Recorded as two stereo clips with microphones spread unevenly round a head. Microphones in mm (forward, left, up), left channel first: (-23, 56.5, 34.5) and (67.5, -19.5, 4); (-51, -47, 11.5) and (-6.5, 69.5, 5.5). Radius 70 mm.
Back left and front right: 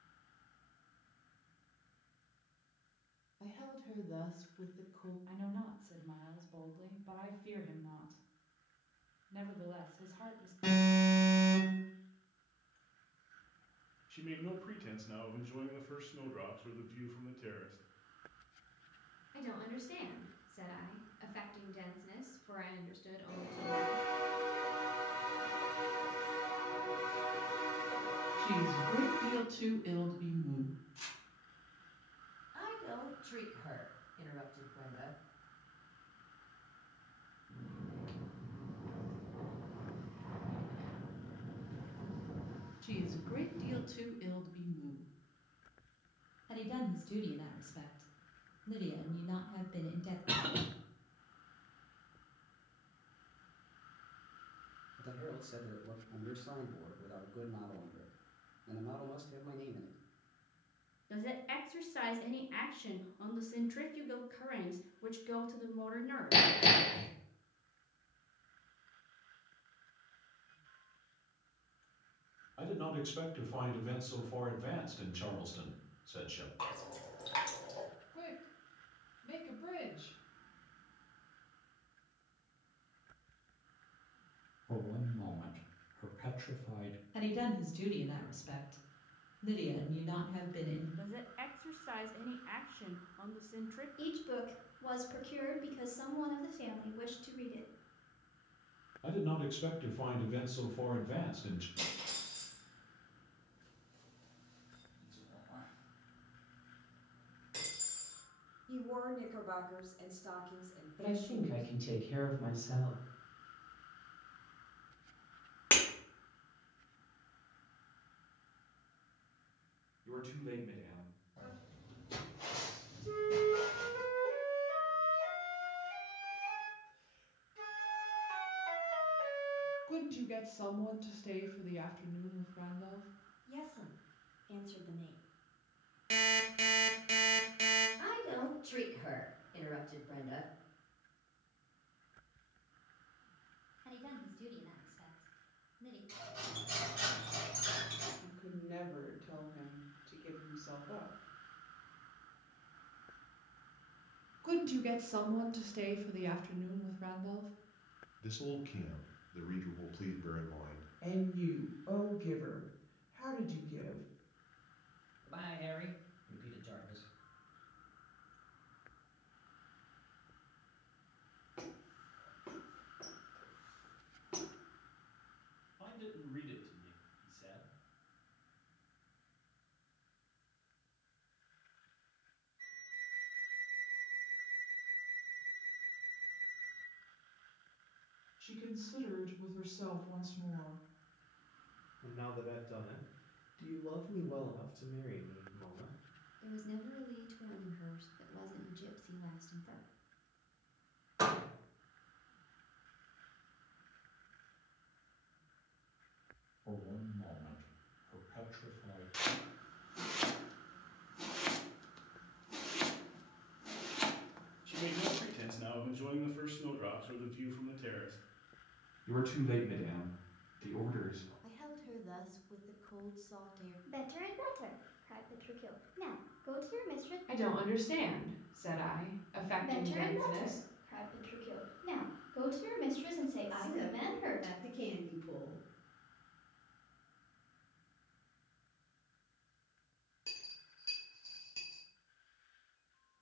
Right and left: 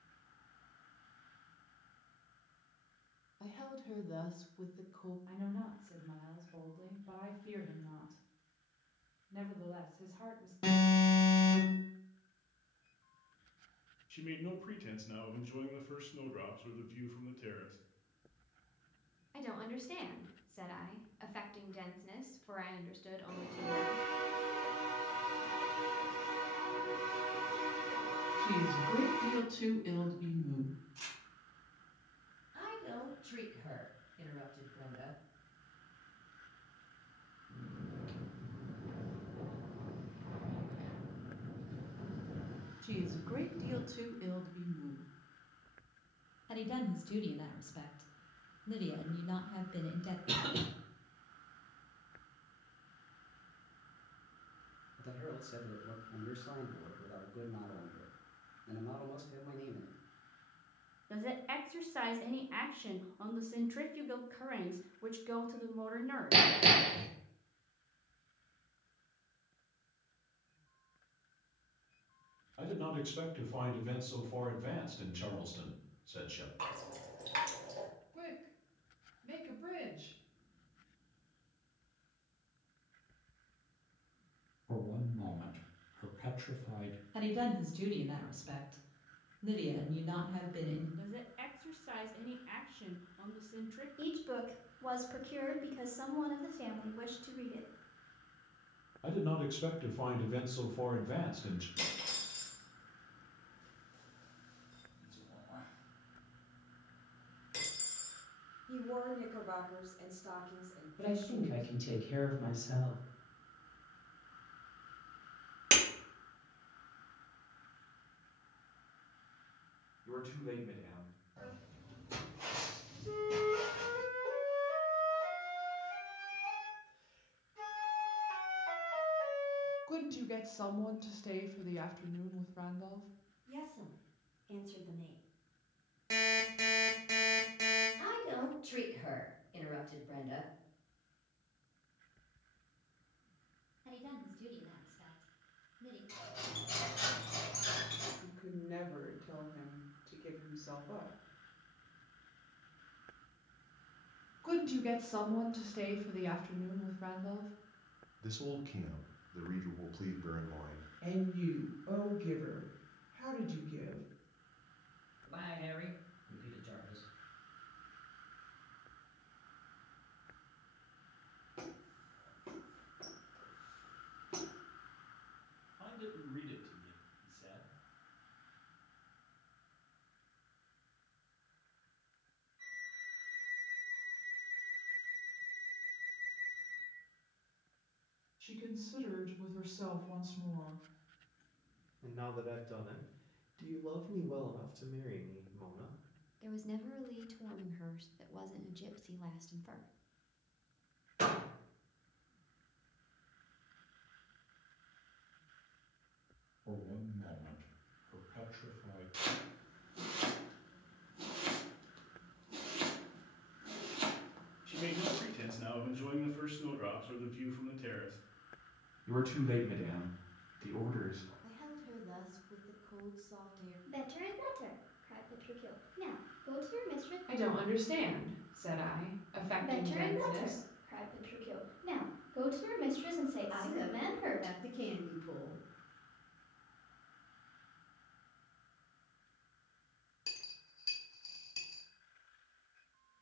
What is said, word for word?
I held her thus with the cold. "I know not," said Myles, boldly, "but I fear him not." Nevertheless, his heart was. She made no pretense now of enjoying the first snowdrops or the view from the terrace. "I don't understand," said I, affecting denseness, for I understood only two words. "She is a great deal too ill to be moved." "I don't treat her," interrupted Brenda. "She is a great deal too ill to be moved." Had he done his duty in that respect, Lydia need not have been in debt to him. The herald said that it looked a mere signboard without a good motto under it, and a motto must have my name in it. "Does it exercise any action on the centrifugal currents which go to the motor nerve?" "I did not expect to find events so far advanced in Charleston," said Shep. "Quick! Make a bridge!" For one moment, her petrified. Had he done his duty in that respect, Lydia need not have been in. "Does it exercise any action on the centric?" Each book was procured because someone of the family wished to read it. "I did not expect to find events so far advanced in." He wore knickerbockers and stockings and. "But I think I can take care of myself." "You are too late, Madame." "Couldn't you get someone to stay for the afternoon with Randolph?" "Yes'm," answered the maid. "I don't treat her," interrupted Brenda. Had he done his duty in that respect, Lydia. "You could never tell him to give himself up." "Couldn't you get someone to stay for the afternoon with Randolph?" This old camp, the reader will please bear in mind. "And you, oh giver, how did you give?" "Goodbye, Harry," repeated Jarvis. "Find it and read it to me," he said. She considered with herself once more. "And now that I've done it, do you love me well enough to marry me, Mona?" There was never a Lee Tormenhurst that wasn't a gypsy last and first. For one moment, her petrified. She made no pretense now of enjoying the first snowdrops or the view from the terrace. "You are too late, Madame. The orders." I held her thus with the cold, salt air. "Better and better," cried Petruchio. "Now, go to your mistress." "I don't understand," said I, affecting denseness. "Better and better," cried Petruchio. "Now, go to your mistress and say, 'I the man hurt.'" At the candy pull.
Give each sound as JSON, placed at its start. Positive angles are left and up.
{"t": 3.4, "sound": "a woman speaking", "azimuth_deg": -165, "distance_m": 0.6}
{"t": 5.3, "sound": "a woman speaking", "azimuth_deg": 5, "distance_m": 0.8}
{"t": 10.6, "sound": "an alarm", "azimuth_deg": -165, "distance_m": 1.2}
{"t": 14.1, "sound": "a man speaking", "azimuth_deg": -125, "distance_m": 0.7}
{"t": 19.3, "sound": "a woman speaking", "azimuth_deg": 170, "distance_m": 0.7}
{"t": 23.3, "sound": "a bell", "azimuth_deg": 95, "distance_m": 0.8}
{"t": 28.4, "sound": "a woman speaking", "azimuth_deg": -55, "distance_m": 1.6}
{"t": 30.9, "sound": "crumpling", "azimuth_deg": 105, "distance_m": 1.5}
{"t": 32.5, "sound": "a woman speaking", "azimuth_deg": 40, "distance_m": 1.7}
{"t": 37.5, "sound": "snoring", "azimuth_deg": 40, "distance_m": 1.8}
{"t": 42.8, "sound": "a woman speaking", "azimuth_deg": 135, "distance_m": 0.6}
{"t": 46.5, "sound": "a woman speaking", "azimuth_deg": -160, "distance_m": 0.6}
{"t": 50.3, "sound": "a cough", "azimuth_deg": 25, "distance_m": 0.7}
{"t": 55.0, "sound": "a man speaking", "azimuth_deg": -75, "distance_m": 0.7}
{"t": 61.1, "sound": "a woman speaking", "azimuth_deg": 145, "distance_m": 0.7}
{"t": 66.3, "sound": "hammering", "azimuth_deg": 110, "distance_m": 0.5}
{"t": 72.6, "sound": "a man speaking", "azimuth_deg": 30, "distance_m": 1.5}
{"t": 76.6, "sound": "dripping", "azimuth_deg": 90, "distance_m": 1.0}
{"t": 78.1, "sound": "a woman speaking", "azimuth_deg": 95, "distance_m": 0.9}
{"t": 84.7, "sound": "a man speaking", "azimuth_deg": -150, "distance_m": 1.8}
{"t": 87.1, "sound": "a woman speaking", "azimuth_deg": 110, "distance_m": 1.1}
{"t": 91.0, "sound": "a woman speaking", "azimuth_deg": 25, "distance_m": 0.5}
{"t": 94.0, "sound": "a woman speaking", "azimuth_deg": 135, "distance_m": 0.7}
{"t": 99.0, "sound": "a man speaking", "azimuth_deg": -170, "distance_m": 0.6}
{"t": 101.8, "sound": "cutlery clinking", "azimuth_deg": -100, "distance_m": 0.8}
{"t": 108.7, "sound": "a woman speaking", "azimuth_deg": 10, "distance_m": 1.2}
{"t": 111.0, "sound": "a woman speaking", "azimuth_deg": -140, "distance_m": 1.2}
{"t": 115.7, "sound": "breaking glass", "azimuth_deg": 75, "distance_m": 0.6}
{"t": 120.0, "sound": "a man speaking", "azimuth_deg": -35, "distance_m": 1.1}
{"t": 121.4, "sound": "footsteps", "azimuth_deg": 125, "distance_m": 2.0}
{"t": 123.0, "sound": "a flute", "azimuth_deg": 10, "distance_m": 1.1}
{"t": 129.9, "sound": "a woman speaking", "azimuth_deg": -175, "distance_m": 0.6}
{"t": 133.5, "sound": "a woman speaking", "azimuth_deg": 100, "distance_m": 1.3}
{"t": 136.1, "sound": "an alarm clock", "azimuth_deg": 5, "distance_m": 0.5}
{"t": 138.0, "sound": "a woman speaking", "azimuth_deg": -150, "distance_m": 1.7}
{"t": 143.8, "sound": "a woman speaking", "azimuth_deg": 35, "distance_m": 1.0}
{"t": 146.1, "sound": "cutlery clinking", "azimuth_deg": -65, "distance_m": 1.6}
{"t": 148.2, "sound": "a woman speaking", "azimuth_deg": -170, "distance_m": 1.3}
{"t": 154.4, "sound": "a woman speaking", "azimuth_deg": -25, "distance_m": 0.6}
{"t": 158.2, "sound": "a man speaking", "azimuth_deg": 120, "distance_m": 0.6}
{"t": 161.0, "sound": "a woman speaking", "azimuth_deg": 70, "distance_m": 1.3}
{"t": 165.3, "sound": "a man speaking", "azimuth_deg": 35, "distance_m": 1.5}
{"t": 171.6, "sound": "a squeak", "azimuth_deg": 55, "distance_m": 1.0}
{"t": 175.8, "sound": "a man speaking", "azimuth_deg": 110, "distance_m": 1.6}
{"t": 182.6, "sound": "a flute", "azimuth_deg": 135, "distance_m": 1.4}
{"t": 188.4, "sound": "a woman speaking", "azimuth_deg": 125, "distance_m": 1.6}
{"t": 192.0, "sound": "a man speaking", "azimuth_deg": 125, "distance_m": 0.8}
{"t": 196.4, "sound": "a woman speaking", "azimuth_deg": 155, "distance_m": 0.6}
{"t": 201.2, "sound": "a door slam", "azimuth_deg": 25, "distance_m": 0.5}
{"t": 206.7, "sound": "a man speaking", "azimuth_deg": 70, "distance_m": 1.4}
{"t": 209.1, "sound": "chopping", "azimuth_deg": 40, "distance_m": 0.5}
{"t": 214.7, "sound": "a man speaking", "azimuth_deg": -25, "distance_m": 0.9}
{"t": 219.1, "sound": "a man speaking", "azimuth_deg": 115, "distance_m": 1.6}
{"t": 221.4, "sound": "a woman speaking", "azimuth_deg": 40, "distance_m": 0.7}
{"t": 223.9, "sound": "a woman speaking", "azimuth_deg": 25, "distance_m": 0.7}
{"t": 227.3, "sound": "a woman speaking", "azimuth_deg": 120, "distance_m": 1.3}
{"t": 229.6, "sound": "a woman speaking", "azimuth_deg": 110, "distance_m": 1.4}
{"t": 233.5, "sound": "a woman speaking", "azimuth_deg": -165, "distance_m": 0.9}
{"t": 240.3, "sound": "a dropped coin", "azimuth_deg": -165, "distance_m": 0.7}